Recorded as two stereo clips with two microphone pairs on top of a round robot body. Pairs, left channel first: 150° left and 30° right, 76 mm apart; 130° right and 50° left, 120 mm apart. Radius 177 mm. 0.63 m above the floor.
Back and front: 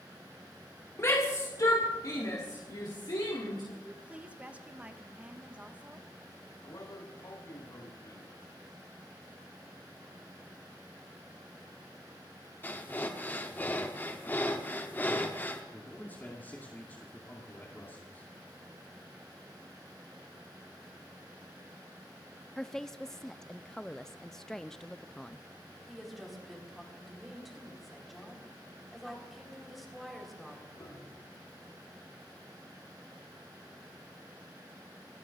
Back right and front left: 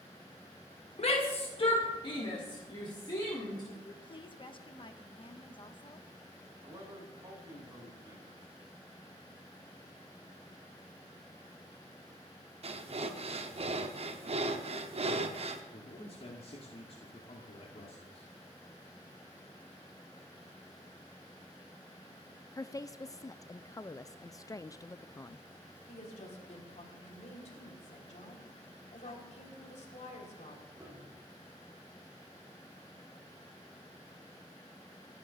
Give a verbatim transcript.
Mister Penis, you seemed... Please rescue my companions also? However, help me from we would spend six weeks with your uncle at Brussels. Her face was set and colorless and strange to look upon. He has just been talking to me too, said John, as I came in the squire's daughter.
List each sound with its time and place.
1.0 s a shout: 155° right, 2 m; by 3.6 s 175° left, 2.5 m
3.7 s a woman speaking: 100° right, 1.6 m
6.6 s a man speaking: 105° left, 9 m
12.6 s breathing: 85° left, 0.9 m
15.7 s a man speaking: 145° right, 2.5 m
22.6 s a woman speaking: 125° right, 0.6 m
25.9 s a woman speaking: 120° right, 4 m
30.8 s a piano: 120° left, 7.5 m